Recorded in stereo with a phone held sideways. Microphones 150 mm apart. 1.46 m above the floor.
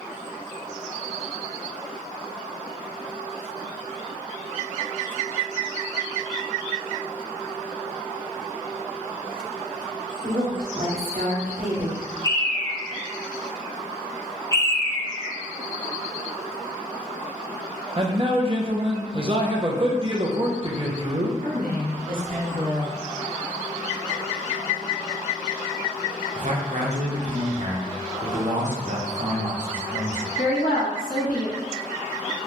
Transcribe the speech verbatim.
Looks like Star Baby. And now, gentlemen, as I have a good deal of work to get through, this time to go. Clark graduated became a parent with the loss of that fine officer. Very well, so be it.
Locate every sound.
10.2 s a woman speaking: 85° right, 1.3 m
12.2 s a bird: 20° left (ahead or behind), 0.8 m
18.0 s a man speaking: 35° right (ahead or behind), 0.6 m
21.4 s a woman speaking: 75° right (ahead or behind), 1.0 m
26.4 s a man speaking: 60° right (ahead or behind), 0.8 m
30.4 s a woman speaking: 75° left (ahead or behind), 1.5 m